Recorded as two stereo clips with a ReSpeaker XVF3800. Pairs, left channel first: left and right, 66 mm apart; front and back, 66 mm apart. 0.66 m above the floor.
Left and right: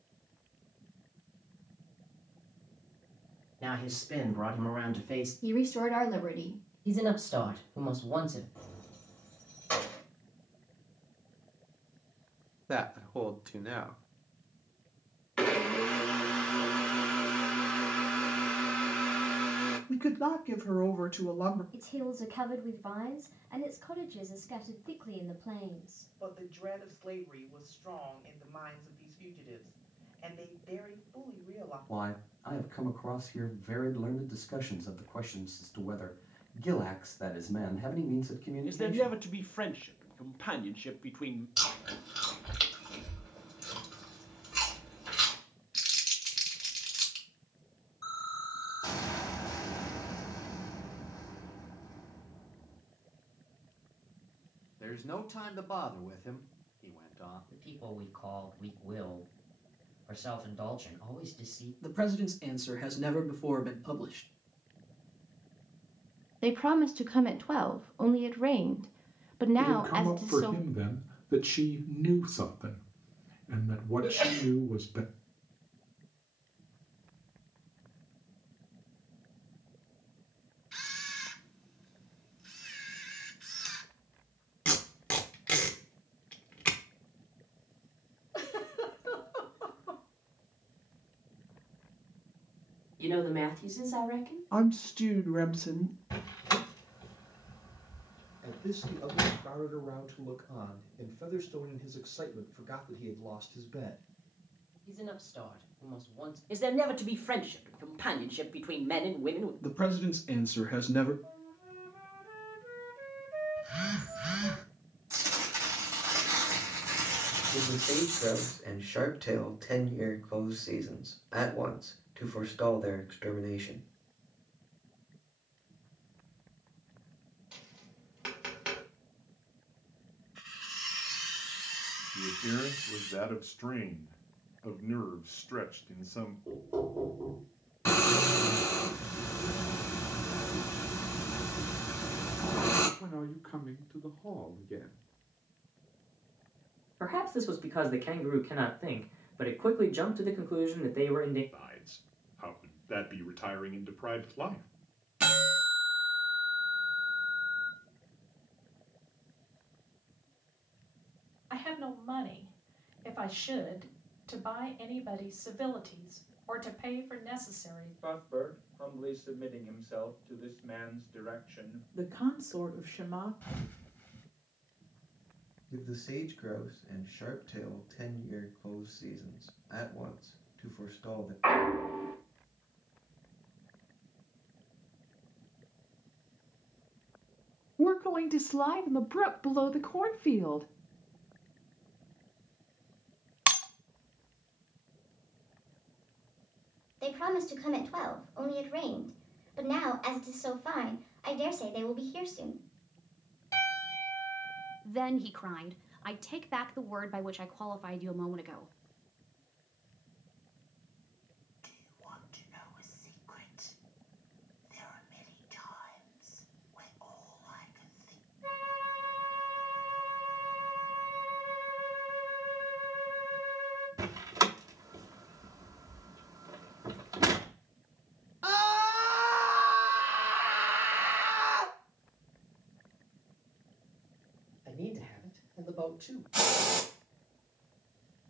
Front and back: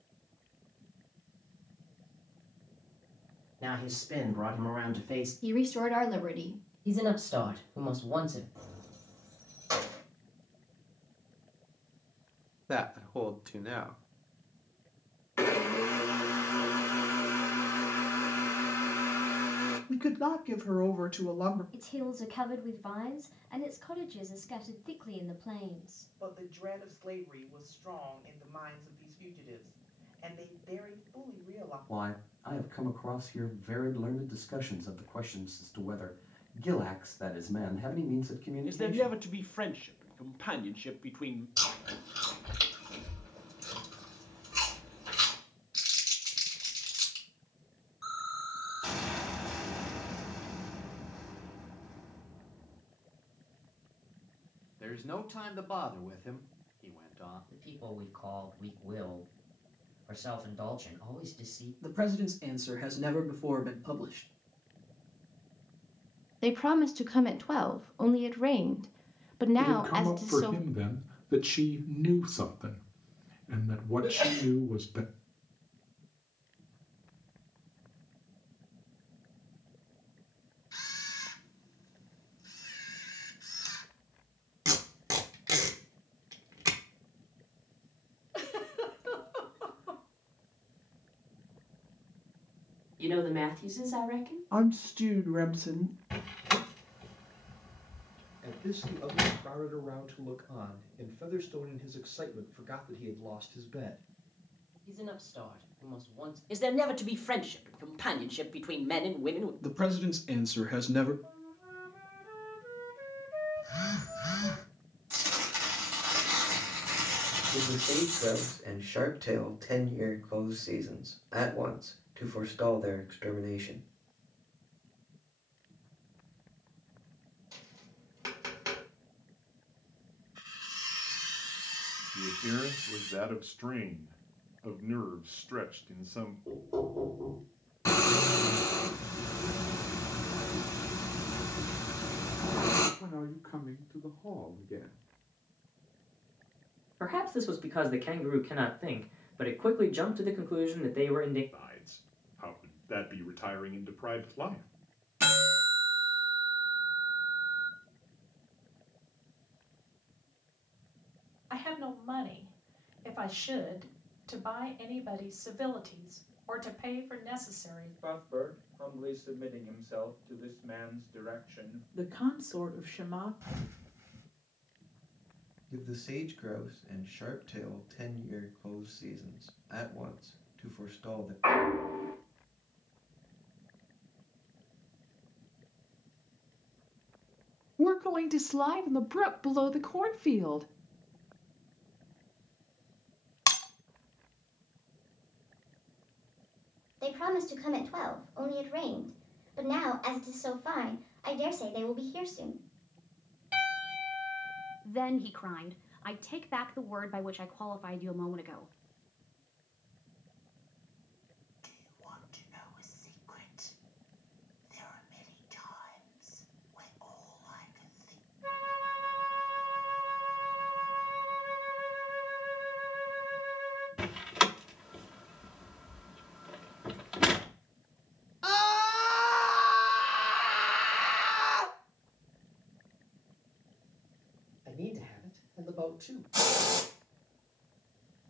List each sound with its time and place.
3.6 s a man speaking: straight behind, 2.5 m; by 5.3 s 165° right, 1.6 m
5.4 s a woman speaking: 80° left, 1.6 m
6.8 s a woman speaking: 140° right, 2.5 m
8.6 s keys jangling: 155° left, 1.8 m
12.7 s a man speaking: 130° right, 0.5 m
15.4 s a blender: 20° left, 0.9 m
19.9 s a woman speaking: 55° left, 1.3 m
21.7 s a woman speaking: 80° right, 1.3 m
26.2 s a woman speaking: 170° right, 3 m
31.9 s a man speaking: 50° left, 1.9 m
38.7 s a man speaking: 45° left, 0.7 m
41.6 s chewing: 170° right, 3 m
45.7 s crumpling: 175° right, 2.5 m
48.0 s an explosion: 95° left, 2.5 m
54.8 s a man speaking: 60° left, 1.1 m
57.5 s a man speaking: 165° right, 3 m
61.8 s a man speaking: straight behind, 1.9 m
66.4 s a woman speaking: 85° right, 0.5 m
69.6 s a man speaking: 115° right, 1.0 m
74.0 s a sneeze: 165° right, 3 m
80.7 s a camera shutter: 10° left, 1.3 m
84.7 s tape being pulled: 160° left, 0.9 m
88.3 s a giggle: 80° left, 1.3 m
93.0 s a woman speaking: 130° right, 2.5 m
94.5 s a woman speaking: 150° left, 0.8 m
96.1 s a door slam: 90° left, 2 m
98.4 s a man speaking: 120° right, 2.5 m
104.8 s a woman speaking: 170° right, 3 m
106.5 s a man speaking: 85° right, 1.0 m
109.6 s a man speaking: 95° left, 0.9 m
111.2 s a flute: 140° right, 2.5 m
113.6 s a phone buzzing: 10° right, 0.8 m
115.1 s tearing paper: 130° right, 2.5 m
117.5 s a man speaking: 170° right, 3 m
127.5 s tapping: 165° right, 2.5 m
130.3 s cutlery clinking: 175° right, 2.5 m
132.1 s a man speaking: 125° left, 0.8 m
136.5 s knocking: 155° right, 2 m
137.8 s snoring: 40° left, 1.5 m
143.0 s a man speaking: 10° left, 1.7 m
147.0 s a man speaking: 125° right, 1.3 m
151.5 s a man speaking: 30° left, 1.2 m
155.2 s a bell: 155° right, 1.3 m
161.5 s a woman speaking: 145° right, 2.5 m
168.0 s a man speaking: 165° right, 2 m
171.9 s a woman speaking: 130° right, 1.3 m
173.4 s a thud: 145° left, 0.7 m
175.7 s a man speaking: 90° left, 2.5 m
181.4 s a clunk: 160° right, 2.5 m
187.8 s a woman speaking: 100° left, 0.5 m
193.5 s breaking glass: 20° right, 0.8 m
197.0 s a woman speaking: 170° right, 3 m
203.5 s a piano: 115° left, 1.9 m
204.8 s a woman speaking: 15° right, 0.5 m
211.6 s whispering: 35° left, 1.1 m
218.4 s a flute: 130° right, 2.5 m
224.0 s a door slam: 100° right, 0.6 m
228.4 s a scream: 85° right, 0.6 m
234.7 s a man speaking: 145° right, 2.5 m
236.3 s a hiss: 165° right, 1.9 m